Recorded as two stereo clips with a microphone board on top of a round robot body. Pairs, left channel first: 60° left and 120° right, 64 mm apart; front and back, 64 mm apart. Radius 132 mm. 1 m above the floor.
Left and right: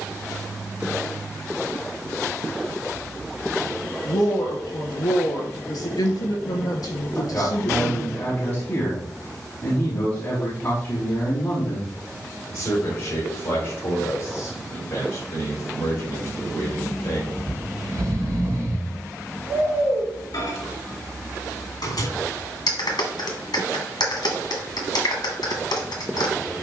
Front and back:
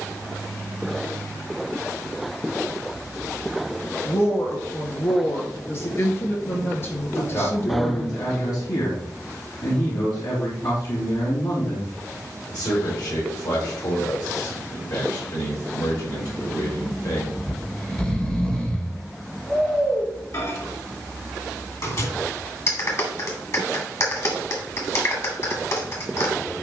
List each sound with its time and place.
4.0 s a woman speaking: 50° left, 2.5 m
7.2 s a man speaking: 5° right, 3.5 m
12.5 s a man speaking: 10° left, 4.5 m
17.4 s snoring: 75° right, 1.2 m
20.3 s a microwave: 35° left, 3 m
22.7 s a clap: 45° left, 1.8 m